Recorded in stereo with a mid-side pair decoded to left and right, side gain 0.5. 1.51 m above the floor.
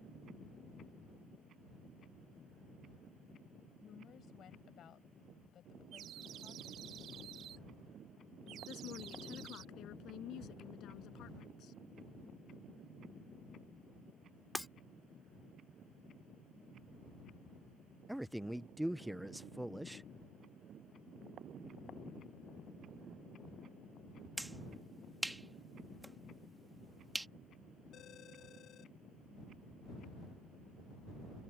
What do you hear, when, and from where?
3.8 s a woman speaking: 55° left
5.9 s a bird: 65° right
8.7 s a woman speaking: 70° left
14.6 s breaking glass: straight ahead
18.1 s a man speaking: 5° right
24.4 s a finger snap: 5° right
27.9 s a phone ringing: 60° left